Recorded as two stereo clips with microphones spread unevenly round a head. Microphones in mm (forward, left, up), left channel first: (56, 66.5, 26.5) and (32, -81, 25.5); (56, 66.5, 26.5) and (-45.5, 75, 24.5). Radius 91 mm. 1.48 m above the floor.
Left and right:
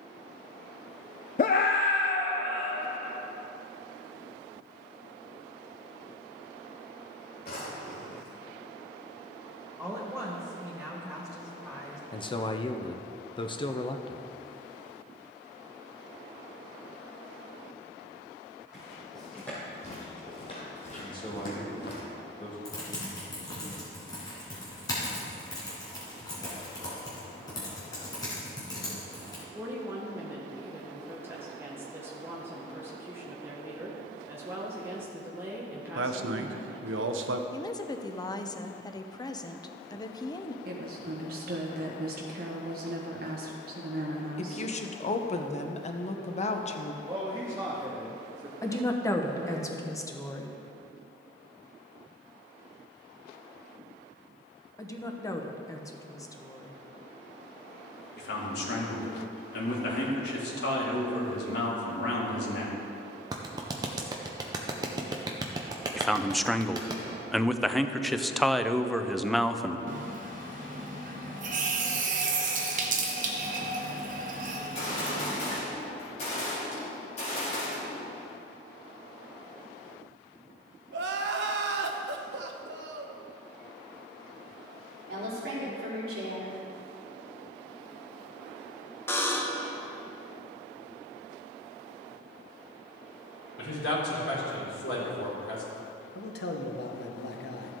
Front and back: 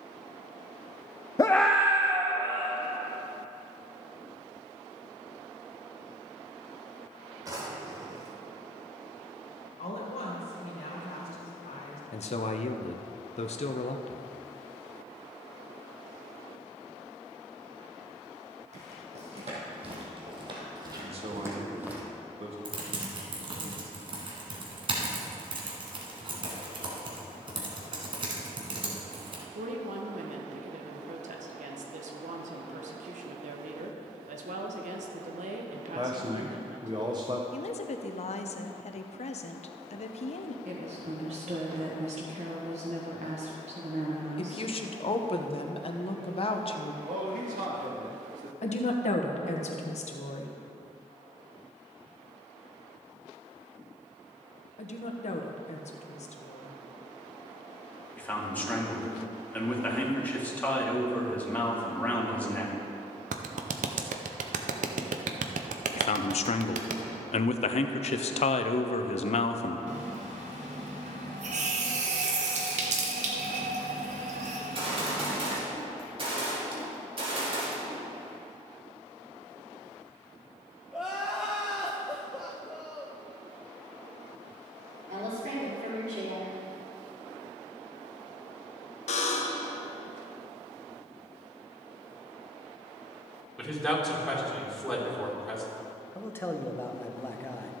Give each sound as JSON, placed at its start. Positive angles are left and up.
{"t": 1.4, "sound": "a scream", "azimuth_deg": 50, "distance_m": 0.5}
{"t": 7.5, "sound": "a drawer", "azimuth_deg": 120, "distance_m": 2.0}
{"t": 9.8, "sound": "a woman speaking", "azimuth_deg": -15, "distance_m": 1.8}
{"t": 12.1, "sound": "a man speaking", "azimuth_deg": 20, "distance_m": 0.7}
{"t": 18.7, "sound": "footsteps", "azimuth_deg": 175, "distance_m": 3.5}
{"t": 21.0, "sound": "a man speaking", "azimuth_deg": 150, "distance_m": 2.0}
{"t": 22.6, "sound": "typing on a keyboard", "azimuth_deg": 150, "distance_m": 2.0}
{"t": 29.6, "sound": "a woman speaking", "azimuth_deg": 180, "distance_m": 1.3}
{"t": 36.0, "sound": "a man speaking", "azimuth_deg": -115, "distance_m": 0.8}
{"t": 37.5, "sound": "a woman speaking", "azimuth_deg": 15, "distance_m": 0.7}
{"t": 40.6, "sound": "a woman speaking", "azimuth_deg": -140, "distance_m": 1.6}
{"t": 44.4, "sound": "a woman speaking", "azimuth_deg": 30, "distance_m": 1.0}
{"t": 47.0, "sound": "a man speaking", "azimuth_deg": -175, "distance_m": 2.0}
{"t": 48.6, "sound": "a woman speaking", "azimuth_deg": 10, "distance_m": 1.3}
{"t": 54.8, "sound": "a woman speaking", "azimuth_deg": 10, "distance_m": 1.2}
{"t": 58.2, "sound": "a man speaking", "azimuth_deg": 70, "distance_m": 2.5}
{"t": 63.3, "sound": "a clap", "azimuth_deg": -170, "distance_m": 0.6}
{"t": 66.0, "sound": "a man speaking", "azimuth_deg": -10, "distance_m": 0.6}
{"t": 69.9, "sound": "a running tap", "azimuth_deg": -150, "distance_m": 0.9}
{"t": 74.6, "sound": "a gunshot", "azimuth_deg": 140, "distance_m": 3.5}
{"t": 80.9, "sound": "crying", "azimuth_deg": -95, "distance_m": 0.8}
{"t": 85.1, "sound": "a woman speaking", "azimuth_deg": -145, "distance_m": 4.0}
{"t": 89.1, "sound": "a buzzer", "azimuth_deg": 5, "distance_m": 1.1}
{"t": 93.6, "sound": "a man speaking", "azimuth_deg": 80, "distance_m": 4.0}
{"t": 96.2, "sound": "a man speaking", "azimuth_deg": 65, "distance_m": 1.2}